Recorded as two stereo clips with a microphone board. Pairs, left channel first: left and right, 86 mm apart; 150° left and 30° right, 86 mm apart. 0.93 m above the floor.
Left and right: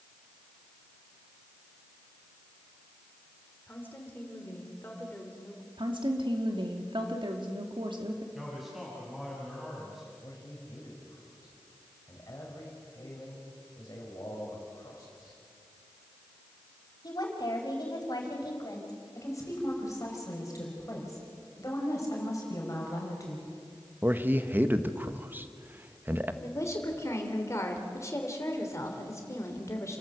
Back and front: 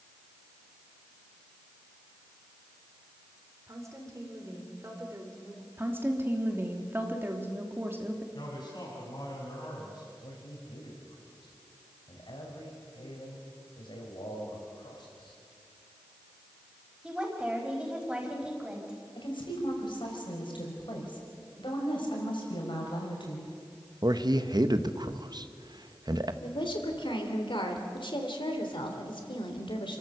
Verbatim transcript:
Constantine Levy felt that there was no Constantine Levy felt that there was no course open. No, they stopped admiring their artists. But he hated prunes, and every painting was a wall of crusts. He went there, leaving his wife in England. I can speak more precisely as to the place, though on this I must be allowed latitude. Or he hated the cross, and... The wish of procuring her guard, which she had assured herself of his feeling from Derbyshire.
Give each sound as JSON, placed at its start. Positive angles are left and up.
{"t": 3.7, "sound": "a woman speaking", "azimuth_deg": 25, "distance_m": 4.0}
{"t": 5.8, "sound": "a woman speaking", "azimuth_deg": -90, "distance_m": 2.5}
{"t": 8.3, "sound": "a man speaking", "azimuth_deg": 180, "distance_m": 6.5}
{"t": 10.2, "sound": "a man speaking", "azimuth_deg": 140, "distance_m": 4.5}
{"t": 17.0, "sound": "a woman speaking", "azimuth_deg": 50, "distance_m": 4.5}
{"t": 19.1, "sound": "a woman speaking", "azimuth_deg": 140, "distance_m": 5.5}
{"t": 24.0, "sound": "a man speaking", "azimuth_deg": -30, "distance_m": 1.0}
{"t": 26.4, "sound": "a woman speaking", "azimuth_deg": 145, "distance_m": 3.0}